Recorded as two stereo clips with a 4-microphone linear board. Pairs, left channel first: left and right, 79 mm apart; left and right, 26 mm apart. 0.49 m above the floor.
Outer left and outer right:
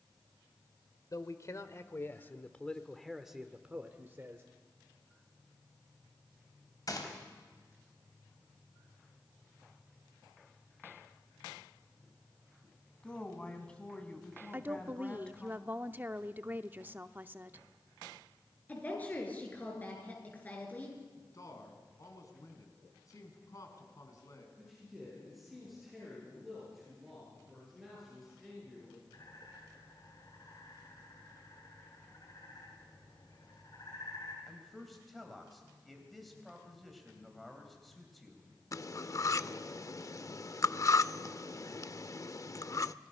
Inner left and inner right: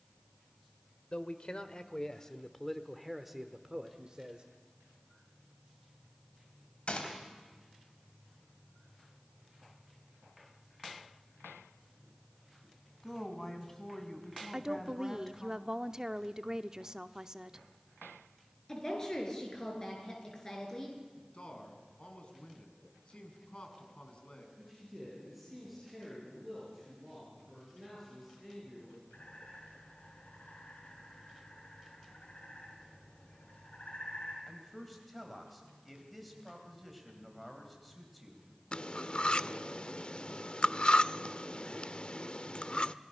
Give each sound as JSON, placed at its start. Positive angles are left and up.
{"t": 1.1, "sound": "a man speaking", "side_deg": 45, "distance_m": 1.6}
{"t": 6.9, "sound": "a gunshot", "side_deg": 50, "distance_m": 3.5}
{"t": 13.0, "sound": "a woman speaking", "side_deg": 15, "distance_m": 3.0}
{"t": 14.5, "sound": "a woman speaking", "side_deg": -25, "distance_m": 0.7}
{"t": 18.7, "sound": "a woman speaking", "side_deg": 20, "distance_m": 6.5}
{"t": 21.3, "sound": "a man speaking", "side_deg": 45, "distance_m": 4.5}
{"t": 24.6, "sound": "a man speaking", "side_deg": 0, "distance_m": 9.0}
{"t": 29.1, "sound": "a bird", "side_deg": 55, "distance_m": 7.0}
{"t": 34.5, "sound": "a man speaking", "side_deg": 0, "distance_m": 3.0}
{"t": 38.7, "sound": "cutlery clinking", "side_deg": 45, "distance_m": 0.5}